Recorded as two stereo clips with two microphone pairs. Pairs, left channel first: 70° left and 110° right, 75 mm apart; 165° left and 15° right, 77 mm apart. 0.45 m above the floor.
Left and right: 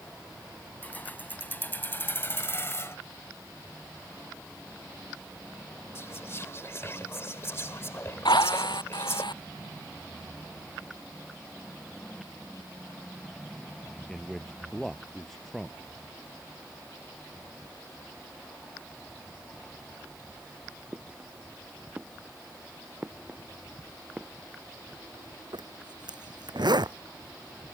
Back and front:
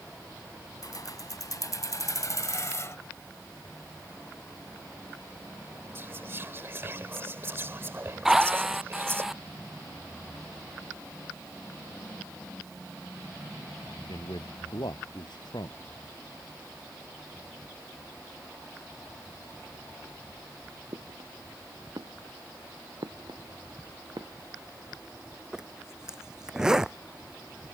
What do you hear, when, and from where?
0.8 s keys jangling: 135° left; by 3.0 s 120° left
6.0 s whispering: 30° left
8.2 s a drill: 70° left
14.1 s a man speaking: 160° left
20.9 s footsteps: 40° right; by 24.3 s 35° right
25.5 s a zipper: 95° right